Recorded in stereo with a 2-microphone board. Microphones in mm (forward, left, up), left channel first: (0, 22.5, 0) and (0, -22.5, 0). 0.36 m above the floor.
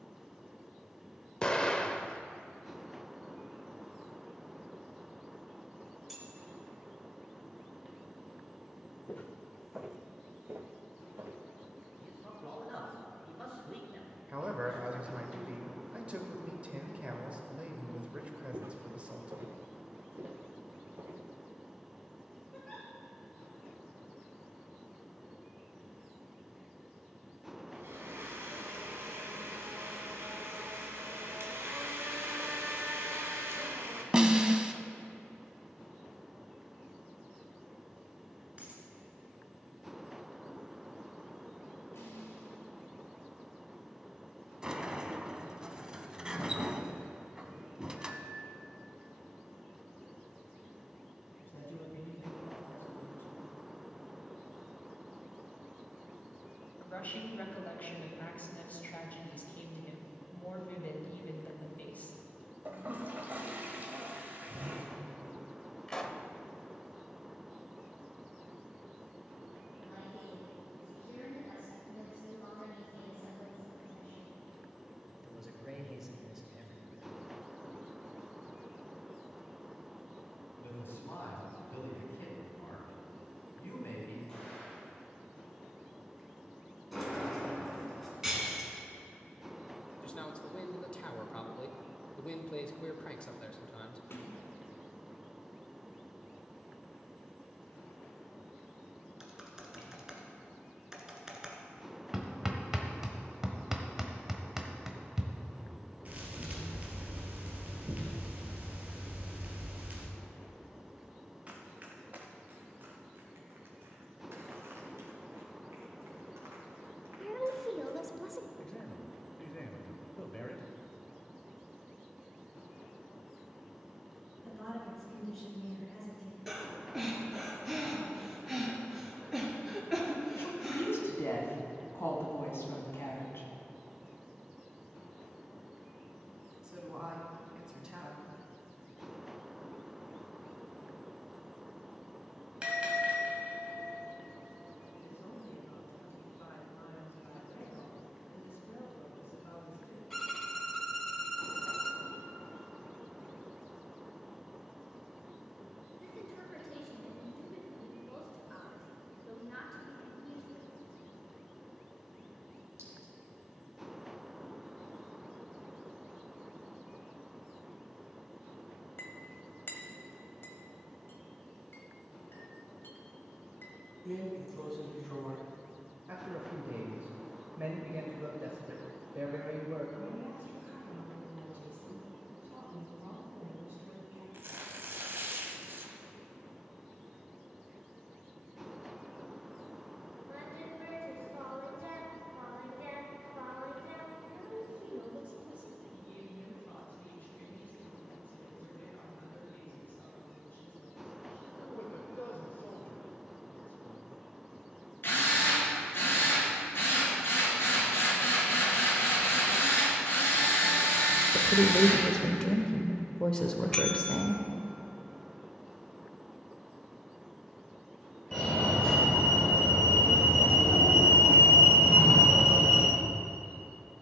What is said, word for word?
However, as was my duty, I took with me ten camels laden with rich presents for the Sultan. A rushing recollection of Maximin's tragedies came to him, more vivid even than the face. My king, is it here in the dusk amidst the Montagnifian assemblies and procession? There was a grey hazy mist everywhere. With a smile, Billy the Kid remarked, "You may be..." Just now it's the wind in the tower, probably. The wind plays queer pranks up there sometimes. Where do we feel this blessed... Examine, examine. We'll bear it. The thought of its condition made her hesitate. Freeze to death, called the voice from the carriage. So do I, answered Tad. It is only about twenty-five miles by rail, and this railroad is about as big. This interpretation is indubitably close to ours, though not to be confused with it. Being a close-in shore. After a few days, men began to grow desperate. Their very work... For the extra half an hour we met Jason, talking was all the better restored the captain. Legend bridges falling down, falling down, falling down. Where do we feel this blessed... He gave no thought to the extremity sycophants that ordered on other phases of the militia's legislation. They're with a dozen soldiers, he explained. The pretty lady has been drinking, voices were heard saying.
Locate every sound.
1.4 s an explosion: 20° left (ahead or behind), 0.6 m
6.1 s keys jangling: 5° right (ahead or behind), 2 m
9.1 s footsteps: 30° left (ahead or behind), 1.2 m; by 11.4 s 70° right (ahead or behind), 1.9 m
12.0 s a man speaking: centre (ahead or behind), 1.6 m
14.3 s a man speaking: 30° right (ahead or behind), 1.2 m
18.5 s footsteps: 75° right (ahead or behind), 1.2 m; by 21.3 s 40° right (ahead or behind), 2.5 m
22.5 s a giggle: 15° left (ahead or behind), 3 m
27.8 s a blender: 70° right (ahead or behind), 1.4 m
34.1 s a snare drum: 20° right (ahead or behind), 0.7 m
38.6 s a dropped coin: 30° right (ahead or behind), 1.8 m
41.9 s a snare drum: 70° left (ahead or behind), 3 m
44.6 s a sliding door: 15° right (ahead or behind), 0.7 m
51.4 s a man speaking: 55° left (ahead or behind), 2.5 m
56.8 s a woman speaking: 40° left (ahead or behind), 1.6 m
62.6 s a toilet flushing: 45° right (ahead or behind), 1.3 m
65.9 s a pop: 15° left (ahead or behind), 0.7 m
69.8 s a woman speaking: 50° left (ahead or behind), 4 m
75.2 s a man speaking: 10° right (ahead or behind), 1.8 m
80.6 s a man speaking: 60° left (ahead or behind), 3 m
84.3 s an explosion: 15° left (ahead or behind), 4 m
86.9 s a sliding door: centre (ahead or behind), 2.5 m
88.2 s breaking glass: 10° right (ahead or behind), 1.9 m
90.0 s a man speaking: 20° left (ahead or behind), 0.8 m
94.1 s a sliding door: 60° left (ahead or behind), 1.7 m
99.2 s typing on a keyboard: 15° right (ahead or behind), 1.6 m
102.1 s hammering: 10° right (ahead or behind), 1.0 m
106.0 s a thud: 35° right (ahead or behind), 2.5 m
111.5 s running footsteps: 30° right (ahead or behind), 2 m; by 118.2 s 80° right, 4.5 m
117.2 s a woman speaking: centre (ahead or behind), 0.8 m
118.6 s a man speaking: 15° left (ahead or behind), 1.1 m
124.4 s a woman speaking: 5° left (ahead or behind), 4 m
126.5 s breathing: 5° right (ahead or behind), 2 m
130.3 s a woman speaking: 65° left (ahead or behind), 2.5 m
136.6 s a woman speaking: 15° right (ahead or behind), 2.5 m
142.6 s a bell: 25° right (ahead or behind), 2 m
144.9 s a woman speaking: 60° left (ahead or behind), 3 m
150.1 s a violin: 5° left (ahead or behind), 1.2 m
156.0 s a woman speaking: centre (ahead or behind), 1.4 m
162.8 s a clink: 75° right (ahead or behind), 3.5 m
169.0 s a clink: 55° left (ahead or behind), 1.3 m
174.1 s a drawer: centre (ahead or behind), 2.0 m
176.1 s a man speaking: 45° right (ahead or behind), 1.1 m
179.9 s a woman speaking: 35° right (ahead or behind), 3.5 m
184.3 s tearing paper: 60° right (ahead or behind), 1.1 m
190.3 s singing: 65° right (ahead or behind), 3 m
194.3 s a woman speaking: 35° right (ahead or behind), 1.3 m
195.9 s a woman speaking: 45° left (ahead or behind), 4 m
201.6 s a man speaking: 45° left (ahead or behind), 1.1 m
205.0 s a drill: 50° left (ahead or behind), 4 m
211.3 s a woman speaking: 15° left (ahead or behind), 0.8 m
213.7 s a bell: 15° left (ahead or behind), 0.7 m
218.3 s a fire alarm: 10° left (ahead or behind), 2 m